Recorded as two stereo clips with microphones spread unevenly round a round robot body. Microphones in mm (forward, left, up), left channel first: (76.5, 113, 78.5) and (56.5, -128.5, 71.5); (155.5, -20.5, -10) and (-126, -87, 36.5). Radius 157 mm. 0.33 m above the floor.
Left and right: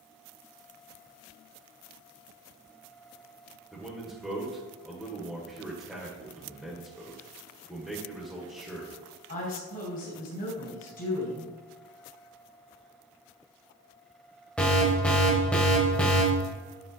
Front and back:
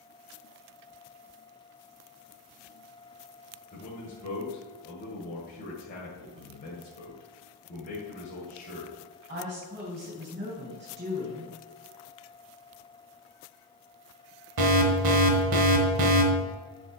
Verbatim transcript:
The women's vote, a little more puritanical than the men's vote, will make the results sure. I suppose it was nobody's doing.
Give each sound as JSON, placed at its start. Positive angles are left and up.
{"t": 3.7, "sound": "a man speaking", "azimuth_deg": -5, "distance_m": 1.8}
{"t": 9.3, "sound": "a woman speaking", "azimuth_deg": 140, "distance_m": 3.0}
{"t": 14.6, "sound": "an alarm", "azimuth_deg": 170, "distance_m": 1.3}